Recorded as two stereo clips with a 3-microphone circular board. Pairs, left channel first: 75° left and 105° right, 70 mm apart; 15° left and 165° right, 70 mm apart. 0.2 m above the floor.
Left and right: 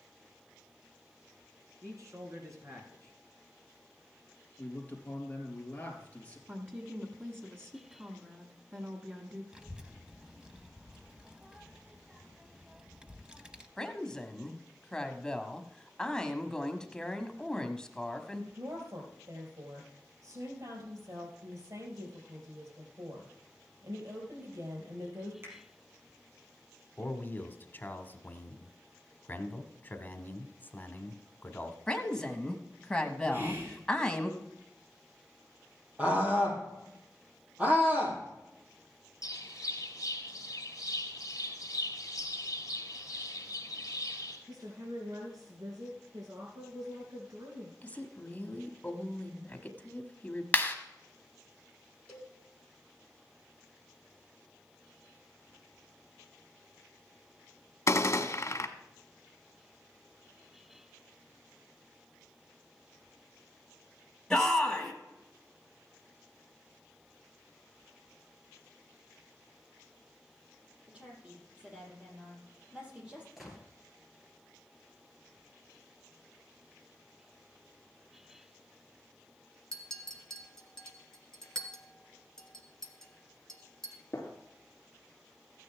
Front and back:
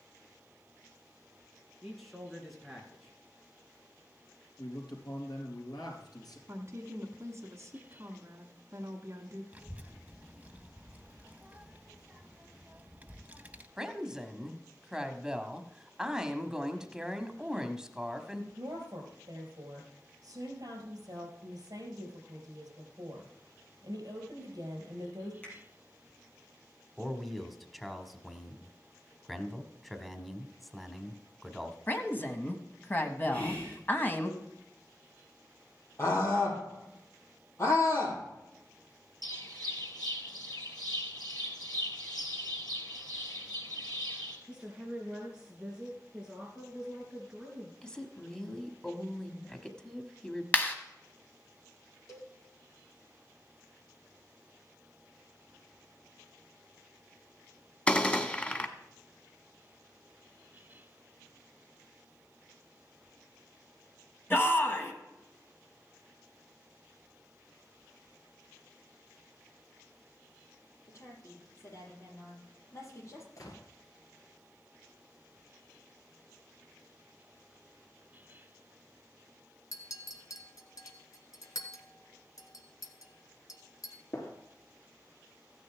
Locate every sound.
1.8 s a man speaking: 75° right, 3 m
4.6 s a man speaking: 5° left, 3.5 m
6.5 s a woman speaking: 150° right, 1.3 m
9.5 s a child speaking: 160° right, 0.7 m
13.8 s a woman speaking: 135° left, 1.0 m
18.6 s a woman speaking: 135° right, 4.5 m
25.4 s a finger snap: 55° right, 3.5 m
27.0 s a man speaking: 105° left, 1.2 m
31.9 s a woman speaking: 5° left, 1.4 m
33.3 s whispering: 50° right, 3 m
36.0 s a scream: 35° right, 6 m
39.2 s a bird: 35° left, 3 m
44.5 s a woman speaking: 90° right, 3 m
47.8 s a woman speaking: 75° left, 1.2 m
50.5 s a clap: 45° left, 1.4 m
52.1 s a cowbell: straight ahead, 3 m
57.9 s a gunshot: 80° left, 0.9 m
64.3 s a shout: straight ahead, 1.9 m
70.9 s a woman speaking: 30° right, 6.5 m
73.4 s a gunshot: 15° right, 2.5 m
79.7 s a clink: 5° right, 1.7 m
84.1 s a gunshot: 30° left, 3 m